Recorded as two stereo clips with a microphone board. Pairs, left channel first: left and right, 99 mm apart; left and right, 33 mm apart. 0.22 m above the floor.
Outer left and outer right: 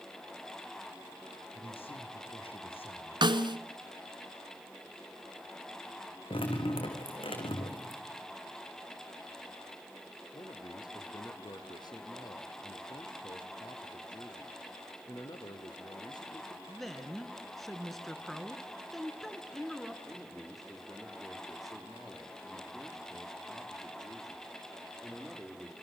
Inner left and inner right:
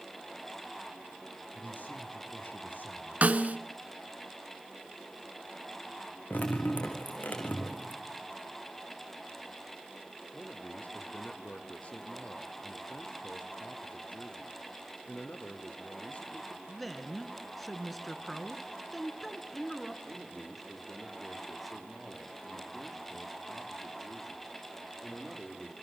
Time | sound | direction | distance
1.5 | a man speaking | 80° left | 5 m
3.2 | a snare drum | 55° right (ahead or behind) | 1.2 m
6.3 | dripping | 70° left (ahead or behind) | 6 m
10.3 | a man speaking | 50° left (ahead or behind) | 3.5 m
16.7 | a woman speaking | centre (ahead or behind) | 2.5 m
20.0 | a man speaking | centre (ahead or behind) | 4.5 m